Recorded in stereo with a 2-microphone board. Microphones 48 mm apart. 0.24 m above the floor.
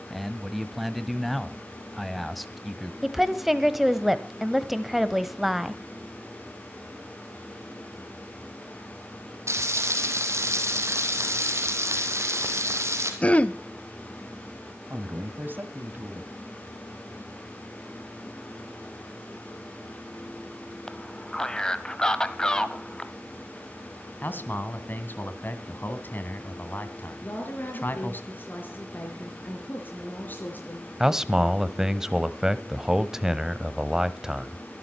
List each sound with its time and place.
0.1 s a man speaking: centre (ahead or behind), 1.2 m
3.0 s a woman speaking: 5° right (ahead or behind), 1.0 m
9.5 s frying: 70° right (ahead or behind), 3 m
13.2 s throat clearing: 25° left (ahead or behind), 0.7 m
14.9 s a man speaking: 45° right (ahead or behind), 1.8 m
20.9 s a man speaking: 15° left (ahead or behind), 1.2 m
24.2 s a man speaking: 40° left (ahead or behind), 2 m
27.2 s a woman speaking: 40° left (ahead or behind), 4 m
31.0 s a man speaking: 10° right (ahead or behind), 0.9 m